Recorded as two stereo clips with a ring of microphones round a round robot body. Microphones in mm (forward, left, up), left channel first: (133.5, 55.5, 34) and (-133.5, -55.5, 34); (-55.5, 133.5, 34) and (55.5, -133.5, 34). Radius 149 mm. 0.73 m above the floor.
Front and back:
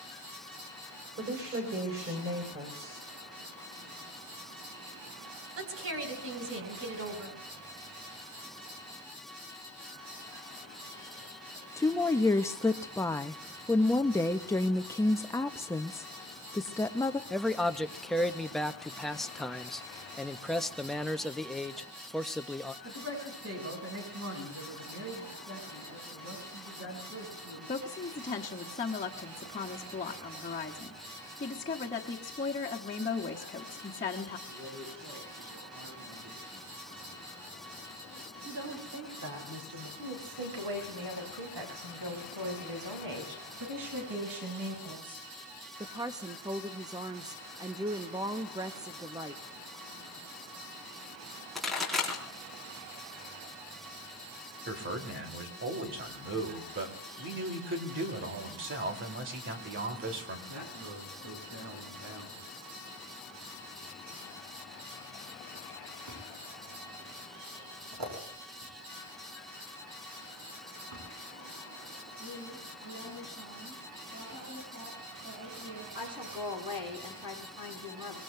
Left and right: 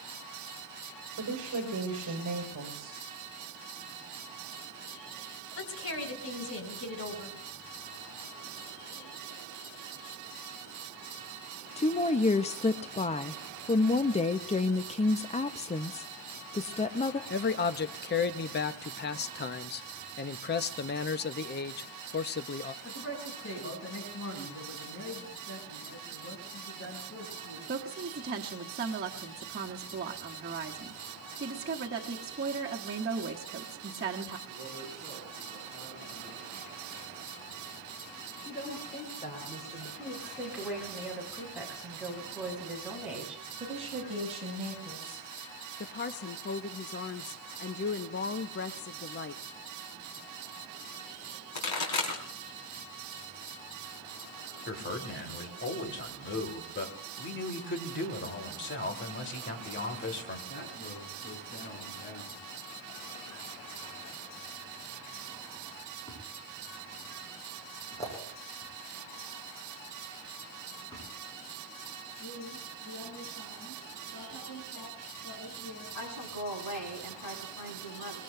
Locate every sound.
1.2 s a woman speaking: 105° right, 4 m
5.5 s a woman speaking: 155° left, 4 m
11.8 s a woman speaking: 90° left, 0.5 m
17.3 s a man speaking: 110° left, 0.6 m
22.8 s a man speaking: 155° left, 5.5 m
27.7 s a woman speaking: 30° right, 1.3 m
34.5 s a man speaking: 155° right, 9 m
38.4 s a woman speaking: 175° left, 3 m
40.0 s a woman speaking: 155° right, 6 m
43.6 s a woman speaking: 140° right, 10 m
45.8 s a woman speaking: 135° left, 0.6 m
51.5 s a pop: 110° left, 4 m
54.7 s a man speaking: 160° left, 2 m
60.5 s a man speaking: 170° left, 8 m
66.1 s a thud: 170° right, 7.5 m
72.2 s a woman speaking: 150° left, 6 m
76.0 s a woman speaking: 130° left, 8.5 m